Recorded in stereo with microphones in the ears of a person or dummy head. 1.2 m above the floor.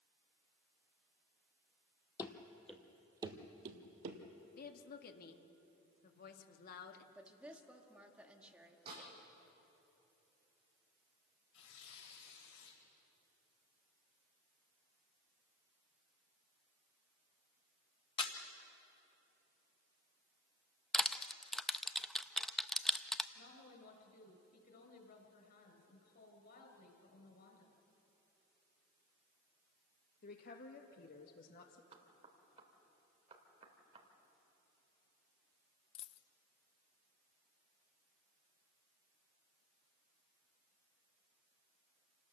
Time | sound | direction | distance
2.2 | running footsteps | 20° left (ahead or behind) | 2 m
4.5 | a woman speaking | 55° left (ahead or behind) | 1.7 m
7.2 | a woman speaking | 10° right (ahead or behind) | 2.0 m
8.9 | a snare drum | 35° right (ahead or behind) | 10 m
11.5 | tearing paper | 85° left | 6 m
18.2 | a camera shutter | 30° left (ahead or behind) | 1.4 m
20.9 | crushing | centre (ahead or behind) | 0.5 m
23.4 | a woman speaking | 60° left (ahead or behind) | 4.5 m
30.2 | a woman speaking | 50° left (ahead or behind) | 1.4 m
31.9 | knocking | 40° right (ahead or behind) | 2.5 m
36.0 | a dropped coin | 40° left (ahead or behind) | 0.7 m